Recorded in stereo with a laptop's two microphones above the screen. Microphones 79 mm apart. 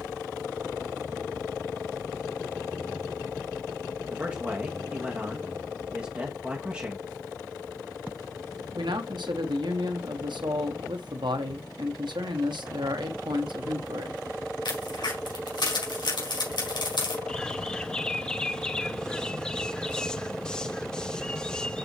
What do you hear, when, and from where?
4.1 s a man speaking: 15° right (ahead or behind), 1.1 m
8.8 s a man speaking: 75° right (ahead or behind), 1.2 m
14.7 s a crack: 75° left (ahead or behind), 4 m
17.3 s a bird: 10° left (ahead or behind), 0.8 m